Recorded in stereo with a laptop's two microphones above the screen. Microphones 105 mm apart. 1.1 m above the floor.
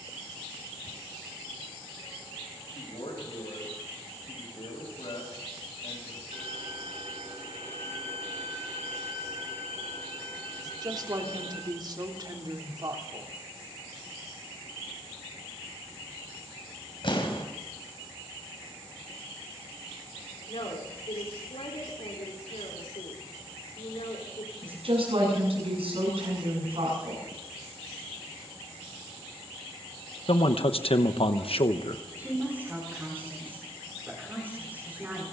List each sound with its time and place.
2.7 s a man speaking: 65° left (ahead or behind), 7 m
6.3 s a violin: 85° right, 6 m
10.6 s a woman speaking: 40° right (ahead or behind), 3 m
17.0 s an explosion: 55° left (ahead or behind), 3 m
20.5 s a woman speaking: 75° left (ahead or behind), 4 m
24.6 s a woman speaking: 65° right (ahead or behind), 9 m
30.3 s a man speaking: 60° left (ahead or behind), 1.0 m
32.2 s a woman speaking: 15° right (ahead or behind), 4 m